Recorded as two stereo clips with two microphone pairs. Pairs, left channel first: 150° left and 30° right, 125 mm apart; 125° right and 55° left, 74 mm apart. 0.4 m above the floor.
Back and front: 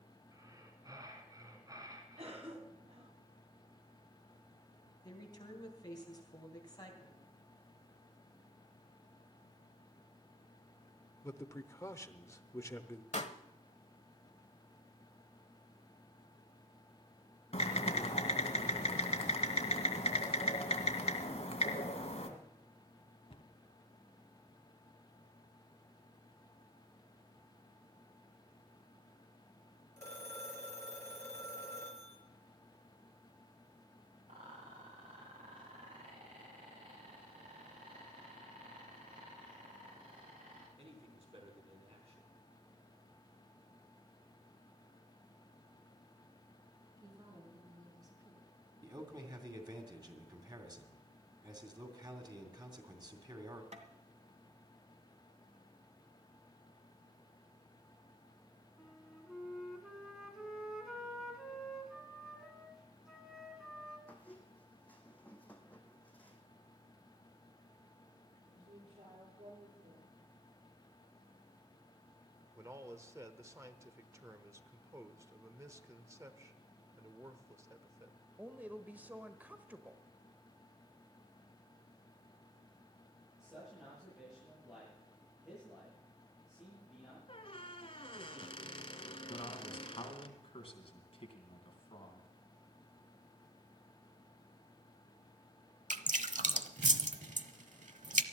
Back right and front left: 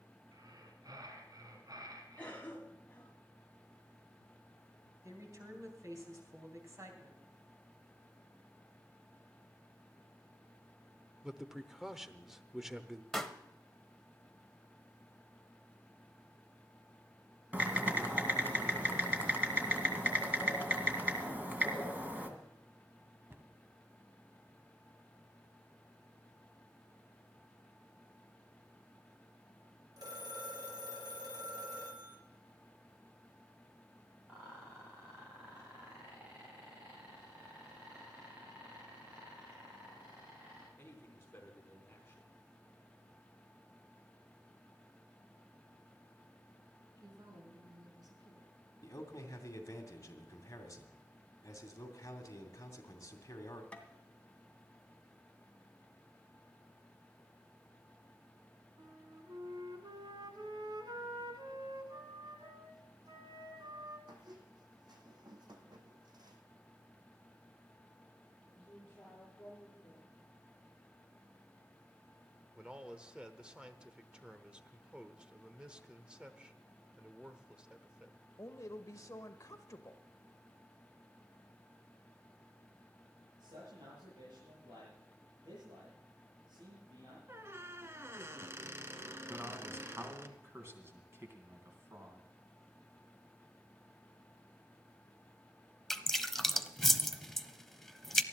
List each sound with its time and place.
0.3 s breathing: 30° left, 3 m
2.2 s a cough: 60° right, 3.5 m
5.0 s a woman speaking: 95° left, 3.5 m
11.2 s a man speaking: 125° left, 0.8 m
13.1 s a pop: 145° left, 0.9 m
17.5 s typing on a keyboard: 120° left, 2.5 m
23.3 s a cupboard door: 110° left, 0.8 m
30.0 s a phone ringing: 80° left, 4.5 m
34.3 s a rattle: 10° right, 8 m
40.8 s a man speaking: 65° right, 5 m
47.0 s a woman speaking: 30° left, 5.5 m
48.8 s a man speaking: 85° right, 2.5 m
53.7 s tapping: 50° right, 2.5 m
58.8 s a flute: 55° left, 2 m
64.1 s a squeak: 70° left, 2.0 m
68.5 s a woman speaking: 55° right, 9.5 m
72.5 s a man speaking: 5° right, 1.1 m
78.4 s a woman speaking: 100° right, 1.2 m
83.4 s a man speaking: 55° left, 8.5 m
87.3 s a squeak: 105° left, 0.9 m
89.3 s a man speaking: 110° left, 3 m
95.9 s dripping: 35° right, 0.8 m